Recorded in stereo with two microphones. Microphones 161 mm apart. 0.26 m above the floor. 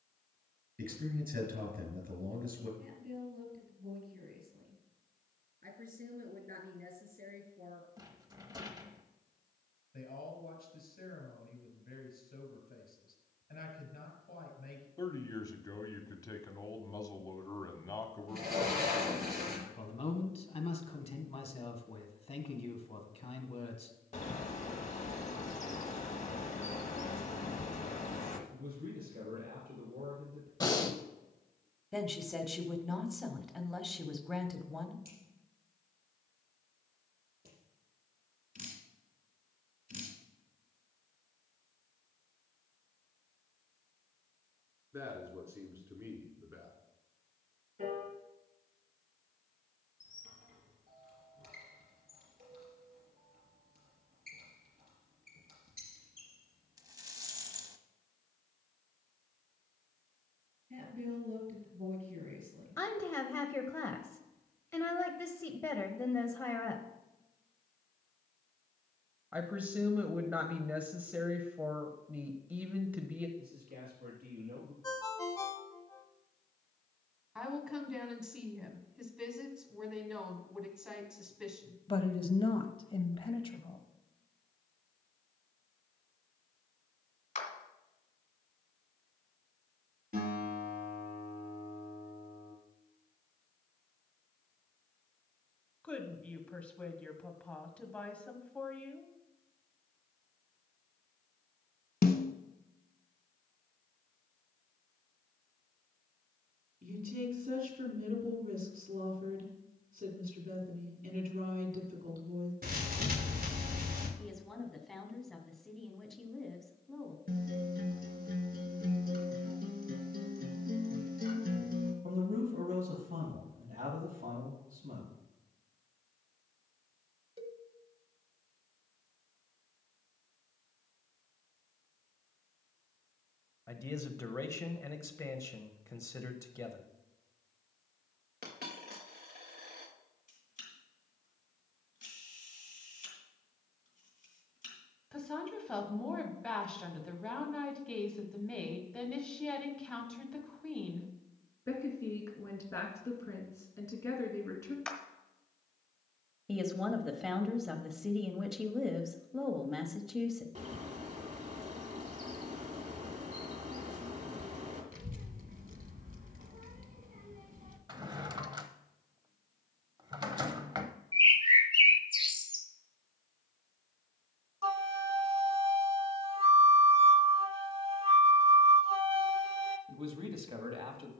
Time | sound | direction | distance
0.8 | a man speaking | 70° right (ahead or behind) | 4 m
2.8 | a woman speaking | 75° right (ahead or behind) | 4 m
5.6 | a woman speaking | 65° right (ahead or behind) | 3.5 m
8.0 | a rattle | 25° right (ahead or behind) | 1.1 m
9.9 | a man speaking | 75° left (ahead or behind) | 4.5 m
15.0 | a man speaking | 25° left (ahead or behind) | 1.2 m
18.3 | a sliding door | 75° right (ahead or behind) | 6 m
19.8 | a man speaking | 40° left (ahead or behind) | 1.7 m
24.1 | a bird | 50° left (ahead or behind) | 1.5 m
28.5 | a man speaking | 80° right | 5.5 m
30.6 | breathing | 25° left (ahead or behind) | 1.2 m
31.9 | a woman speaking | centre (ahead or behind) | 1.4 m
35.0 | a finger snap | 75° right (ahead or behind) | 6 m
38.5 | dripping | 60° right (ahead or behind) | 2 m
44.9 | a man speaking | 15° right (ahead or behind) | 3 m
47.8 | a piano | 60° right (ahead or behind) | 3.5 m
50.0 | a squeak | 65° right (ahead or behind) | 3.5 m
56.8 | a rattle | 25° right (ahead or behind) | 0.8 m
60.7 | a woman speaking | 55° right (ahead or behind) | 5 m
62.8 | a woman speaking | 15° left (ahead or behind) | 0.9 m
69.3 | a woman speaking | 10° right (ahead or behind) | 1.0 m
73.4 | a man speaking | 70° right (ahead or behind) | 5 m
74.8 | a ringtone | 20° left (ahead or behind) | 0.9 m
77.3 | a woman speaking | 5° right (ahead or behind) | 2.5 m
81.9 | a woman speaking | 35° left (ahead or behind) | 1.2 m
87.3 | a clap | 50° left (ahead or behind) | 2.5 m
90.1 | a guitar | 70° right (ahead or behind) | 5.5 m
95.8 | a woman speaking | 10° left (ahead or behind) | 1.5 m
102.0 | a snare drum | 70° left (ahead or behind) | 1.0 m
106.8 | a woman speaking | 60° right (ahead or behind) | 3 m
112.6 | a thud | 70° right (ahead or behind) | 6.5 m
114.2 | a woman speaking | centre (ahead or behind) | 1.9 m
117.3 | a guitar | 75° right (ahead or behind) | 1.5 m
122.0 | a man speaking | 65° right (ahead or behind) | 6 m
127.4 | a cowbell | 35° right (ahead or behind) | 1.1 m
133.7 | a man speaking | 20° left (ahead or behind) | 1.0 m
138.4 | a dropped coin | 75° right (ahead or behind) | 3 m
140.3 | a camera shutter | 55° left (ahead or behind) | 3 m
145.1 | a woman speaking | 5° left (ahead or behind) | 1.9 m
151.7 | a woman speaking | 20° left (ahead or behind) | 2.5 m
154.8 | a clap | 5° left (ahead or behind) | 1.5 m
156.5 | a woman speaking | 5° right (ahead or behind) | 1.0 m
160.6 | a bird | 50° right (ahead or behind) | 1.8 m
164.9 | a child speaking | 60° right (ahead or behind) | 1.3 m
167.9 | a drawer | 30° right (ahead or behind) | 0.6 m
171.1 | a bird | 35° right (ahead or behind) | 0.8 m
174.6 | a flute | 40° right (ahead or behind) | 0.6 m
179.9 | a man speaking | 35° right (ahead or behind) | 1.7 m